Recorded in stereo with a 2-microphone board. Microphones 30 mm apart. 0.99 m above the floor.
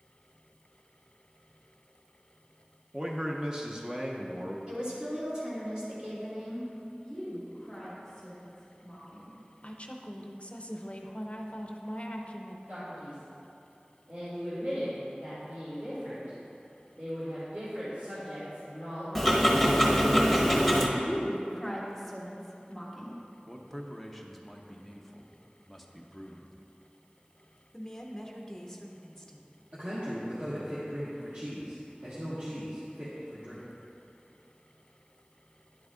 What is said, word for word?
We heard Missus Langmore. It was filial tenderness that gave the name. You, cried the servant, mocking. I chuckled excessively when I thought of my acumen. Doctor Lisa, and you admitted that being different, they would have different subjects of knowledge. You, cried the servant, mocking. What preparations might be needful must be prudent. The man met her gaze for an instant. A country without a fit drink for cheese has no cheese fit for drink.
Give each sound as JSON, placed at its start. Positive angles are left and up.
{"t": 2.9, "sound": "a man speaking", "side_deg": -25, "distance_m": 0.6}
{"t": 4.7, "sound": "a woman speaking", "side_deg": -25, "distance_m": 2.5}
{"t": 7.0, "sound": "a woman speaking", "side_deg": 10, "distance_m": 2.5}
{"t": 9.6, "sound": "a woman speaking", "side_deg": 40, "distance_m": 0.6}
{"t": 12.7, "sound": "a man speaking", "side_deg": -60, "distance_m": 2.0}
{"t": 19.1, "sound": "ticking", "side_deg": -5, "distance_m": 1.0}
{"t": 21.0, "sound": "a woman speaking", "side_deg": 5, "distance_m": 1.1}
{"t": 23.5, "sound": "a man speaking", "side_deg": 0, "distance_m": 0.7}
{"t": 27.7, "sound": "a woman speaking", "side_deg": 10, "distance_m": 0.8}
{"t": 29.7, "sound": "a man speaking", "side_deg": -50, "distance_m": 1.4}